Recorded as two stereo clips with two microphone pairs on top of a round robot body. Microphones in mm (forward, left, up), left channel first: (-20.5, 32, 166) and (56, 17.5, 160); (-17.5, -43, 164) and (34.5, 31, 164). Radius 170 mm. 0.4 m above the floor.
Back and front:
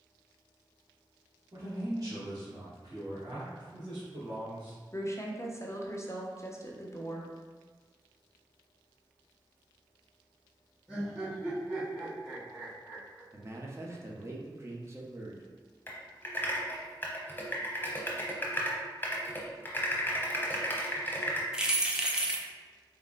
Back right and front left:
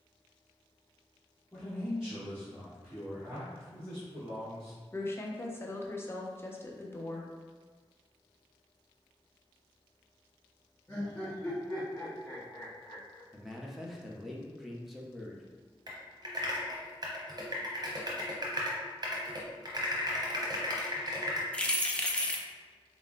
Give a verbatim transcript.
What an angel is not pure act, for this belongs. Grushenka settled herself just at the door. The manifest and latent dreams are bird.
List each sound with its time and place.
1.5 s a man speaking: 45° right, 1.2 m; by 4.8 s straight ahead, 2.5 m
4.9 s a woman speaking: 165° right, 0.8 m
10.9 s laughter: 70° right, 1.4 m
13.3 s a man speaking: 30° right, 0.9 m
15.9 s typing on a keyboard: 105° left, 0.6 m
21.5 s keys jangling: 65° right, 0.7 m